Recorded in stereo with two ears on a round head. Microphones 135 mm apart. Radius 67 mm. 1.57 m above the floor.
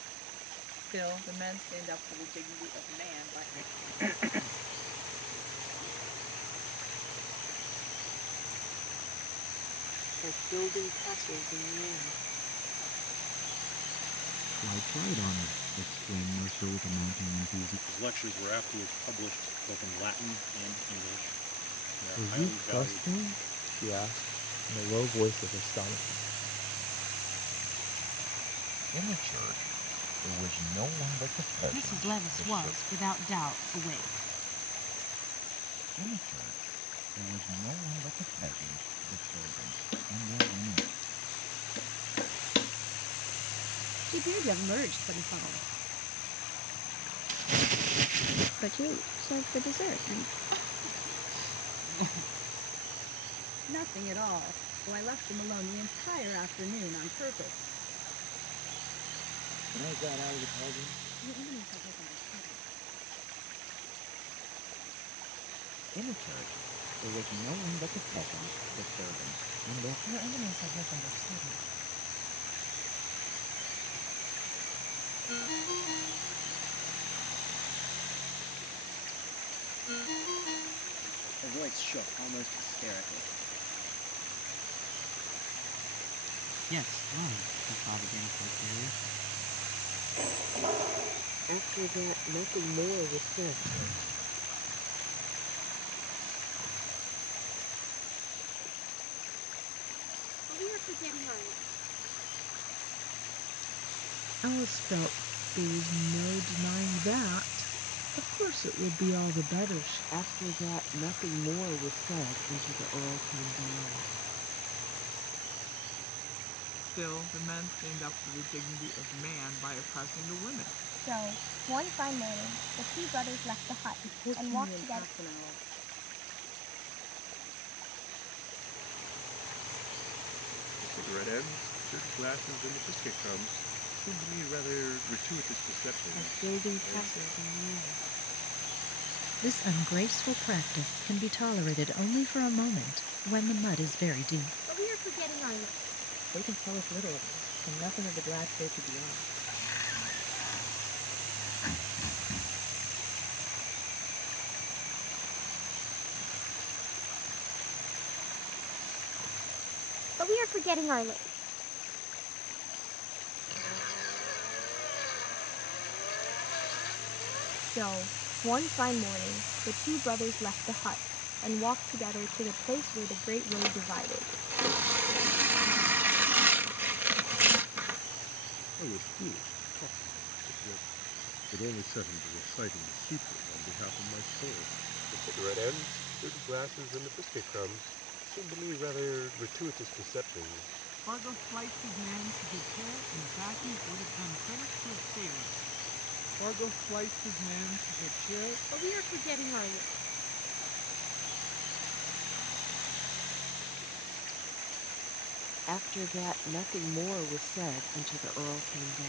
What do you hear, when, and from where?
0.9 s a woman speaking: 75° right (ahead or behind); by 3.4 s 60° right (ahead or behind)
3.5 s throat clearing: 15° right (ahead or behind)
10.2 s a woman speaking: 25° left (ahead or behind)
14.6 s a man speaking: 40° left (ahead or behind)
17.9 s a man speaking: 60° left (ahead or behind)
22.2 s a man speaking: 30° left (ahead or behind)
28.9 s a man speaking: 35° right (ahead or behind)
31.7 s a woman speaking: 5° left (ahead or behind)
36.0 s a man speaking: 55° right (ahead or behind)
39.9 s hammering: 65° left (ahead or behind)
44.1 s a woman speaking: 85° right
47.3 s crumpling: 55° right (ahead or behind)
48.6 s a woman speaking: 65° left (ahead or behind)
50.5 s crying: 75° right (ahead or behind)
53.7 s a woman speaking: 70° right (ahead or behind)
59.7 s a man speaking: 55° right (ahead or behind)
61.2 s a woman speaking: 80° left
66.0 s a man speaking: 45° right (ahead or behind)
70.1 s a woman speaking: 20° right (ahead or behind)
75.3 s a ringtone: 80° left
81.4 s a man speaking: 65° left (ahead or behind)
86.7 s a man speaking: 45° right (ahead or behind)
90.2 s a squeak: 40° right (ahead or behind)
91.5 s a woman speaking: 65° right (ahead or behind)
93.7 s a clunk: 65° right (ahead or behind)
100.5 s a woman speaking: 75° left (ahead or behind)
104.4 s a woman speaking: 80° right
110.1 s a woman speaking: 15° left (ahead or behind)
117.0 s a woman speaking: 10° left (ahead or behind)
121.0 s a woman speaking: 15° right (ahead or behind)
124.0 s a woman speaking: 85° left
130.8 s a man speaking: 80° left
136.1 s a woman speaking: 50° left (ahead or behind)
139.4 s a woman speaking: 75° left (ahead or behind)
144.7 s a woman speaking: 80° left
146.3 s a man speaking: 30° left (ahead or behind)
149.5 s a cupboard door: 20° left (ahead or behind)
160.2 s a woman speaking: 15° right (ahead or behind)
163.5 s a zipper: 75° left (ahead or behind)
167.7 s a woman speaking: 15° left (ahead or behind)
173.5 s tearing paper: 15° right (ahead or behind)
178.8 s a man speaking: 55° left (ahead or behind)
185.1 s a man speaking: 25° right (ahead or behind)
191.1 s a man speaking: 10° right (ahead or behind)
196.4 s a man speaking: 55° left (ahead or behind)
198.7 s a woman speaking: 70° left (ahead or behind)
205.7 s a woman speaking: 5° left (ahead or behind)